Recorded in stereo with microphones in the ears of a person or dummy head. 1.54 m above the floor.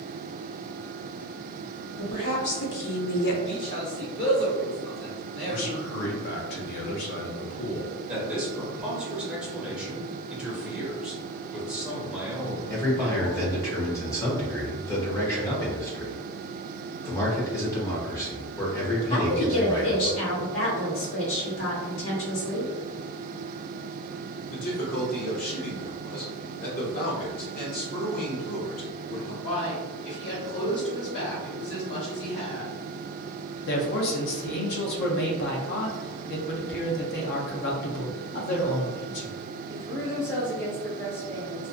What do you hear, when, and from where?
2.0 s a woman speaking: 45° left (ahead or behind), 1.6 m; by 3.3 s 55° left (ahead or behind), 0.6 m
3.4 s a man speaking: 40° left (ahead or behind), 1.4 m
5.5 s a man speaking: 55° left (ahead or behind), 0.7 m
8.1 s a man speaking: 5° right (ahead or behind), 1.0 m
12.7 s a man speaking: 20° left (ahead or behind), 0.8 m
19.1 s a woman speaking: 65° left (ahead or behind), 0.9 m
24.5 s a man speaking: 45° left (ahead or behind), 0.8 m
29.4 s a man speaking: 65° left (ahead or behind), 1.1 m
33.7 s a man speaking: 55° left (ahead or behind), 0.5 m
39.7 s a woman speaking: 10° left (ahead or behind), 0.9 m